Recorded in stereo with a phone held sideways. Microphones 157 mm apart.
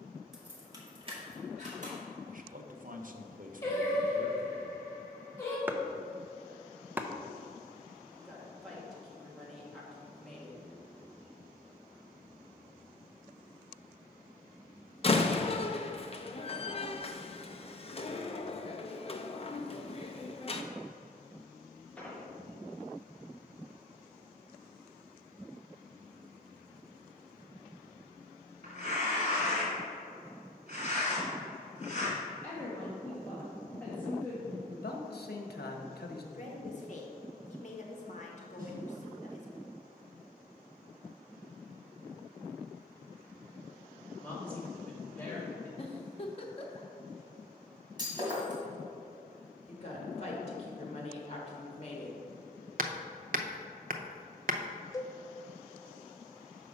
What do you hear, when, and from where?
0.3 s keys jangling: 5° right (ahead or behind), 1.1 m; by 2.0 s 55° right (ahead or behind), 2.5 m
2.3 s a man speaking: 60° right (ahead or behind), 0.8 m
3.6 s singing: 15° left (ahead or behind), 2.5 m
5.7 s chopping: 10° right (ahead or behind), 0.5 m
8.1 s a woman speaking: centre (ahead or behind), 1.9 m
15.0 s a door slam: 35° left (ahead or behind), 0.5 m
22.0 s an explosion: 5° left (ahead or behind), 1.2 m
28.6 s tearing paper: 75° right (ahead or behind), 2.5 m
32.4 s a woman speaking: 10° left (ahead or behind), 1.2 m
34.7 s a man speaking: 80° left, 1.0 m
36.3 s a woman speaking: 50° left (ahead or behind), 1.4 m
38.6 s a snare drum: 60° right (ahead or behind), 1.4 m
44.2 s a woman speaking: 10° left (ahead or behind), 2.5 m
45.8 s a giggle: 40° left (ahead or behind), 0.8 m
48.0 s breaking glass: 25° right (ahead or behind), 2.0 m
49.7 s a woman speaking: 40° left (ahead or behind), 1.7 m
52.8 s hammering: 60° right (ahead or behind), 0.5 m
54.9 s a cowbell: 25° left (ahead or behind), 0.5 m